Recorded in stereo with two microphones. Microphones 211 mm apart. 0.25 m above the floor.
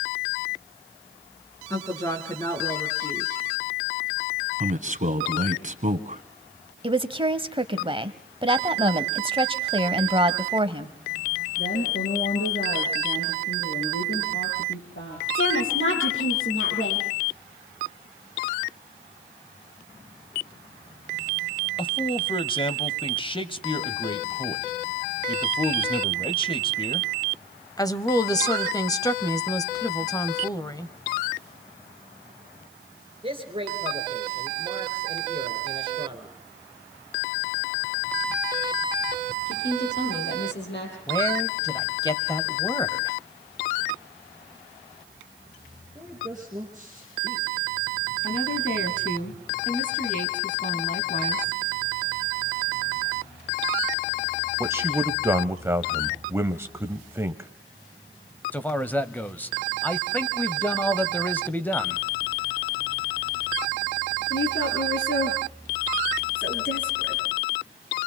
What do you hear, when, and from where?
1.7 s a woman speaking: 15° left (ahead or behind), 3.5 m
4.6 s a man speaking: 35° right (ahead or behind), 1.8 m
6.8 s a woman speaking: 25° right (ahead or behind), 1.1 m
11.6 s a woman speaking: 65° left (ahead or behind), 5.5 m
15.3 s a woman speaking: 70° left (ahead or behind), 9 m
21.8 s a man speaking: 25° left (ahead or behind), 1.0 m
27.8 s a woman speaking: 15° left (ahead or behind), 0.9 m
33.2 s a man speaking: 25° right (ahead or behind), 4 m
39.5 s a woman speaking: 55° left (ahead or behind), 9.5 m
41.1 s a man speaking: 20° left (ahead or behind), 1.1 m
46.0 s a woman speaking: 5° right (ahead or behind), 5 m
48.2 s a woman speaking: 40° left (ahead or behind), 2 m
54.6 s a man speaking: 10° right (ahead or behind), 0.9 m
58.5 s a man speaking: 10° left (ahead or behind), 0.9 m
64.3 s a woman speaking: 60° left (ahead or behind), 5.5 m